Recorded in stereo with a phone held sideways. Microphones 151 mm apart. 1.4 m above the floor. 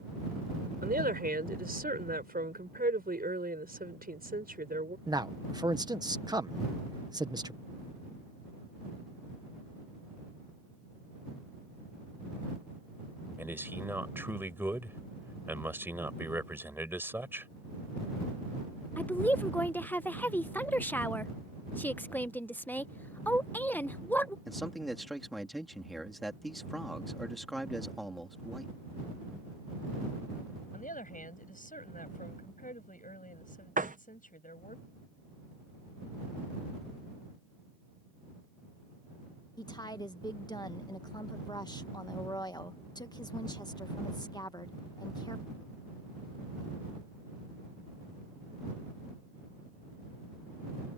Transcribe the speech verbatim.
On the other hand, it is certain that from comparatively early in the seventeenth century there were... Now, for instance, come, said Mister And is he not truly good? And must he not be represented as such? I believe we're going to have a heavy thunder shower, she exclaimed in dismay. Oh, Anne, what... And something that strikes my attention here is that these frogs are described as almost white. On the other hand, it is certain that from comparatively early in the seventeenth century there were... He tied his big gun in a clump of brush on the arroyo, took his Winchester from its scabbard, and carefully...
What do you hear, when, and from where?
0.8 s a woman speaking: 80° right
5.1 s a man speaking: 25° right (ahead or behind)
13.4 s a man speaking: 15° right (ahead or behind)
19.0 s a woman speaking: 10° left (ahead or behind)
24.4 s a man speaking: centre (ahead or behind)
30.7 s a woman speaking: 60° left (ahead or behind)
33.8 s a door slam: 60° right (ahead or behind)
39.6 s a woman speaking: 25° left (ahead or behind)